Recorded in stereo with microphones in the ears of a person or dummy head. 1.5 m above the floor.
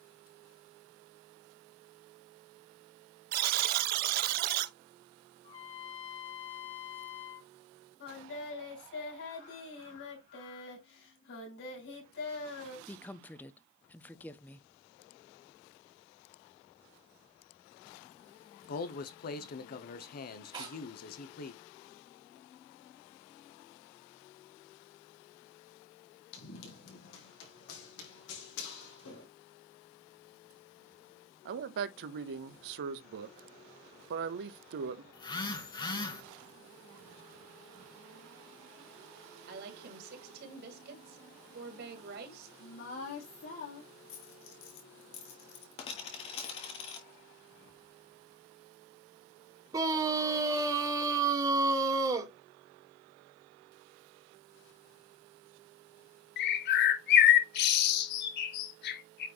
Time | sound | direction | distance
3.3 | a buzzer | 60° right (ahead or behind) | 0.8 m
5.4 | a trumpet | 30° left (ahead or behind) | 1.8 m
8.0 | singing | 75° left (ahead or behind) | 4 m
12.9 | a woman speaking | 5° left (ahead or behind) | 0.7 m
18.7 | a man speaking | 55° left (ahead or behind) | 1.0 m
20.5 | tearing paper | 20° right (ahead or behind) | 2 m
26.3 | running footsteps | 65° left (ahead or behind) | 4 m
31.4 | a man speaking | 65° right (ahead or behind) | 1.0 m
35.1 | a phone buzzing | 30° left (ahead or behind) | 1.2 m
39.5 | a woman speaking | 65° right (ahead or behind) | 2.5 m
42.6 | a woman speaking | 75° left (ahead or behind) | 2.5 m
44.1 | a dropped coin | 35° left (ahead or behind) | 1.2 m
49.7 | a scream | 25° right (ahead or behind) | 1.7 m
56.4 | a bird | 50° left (ahead or behind) | 1.0 m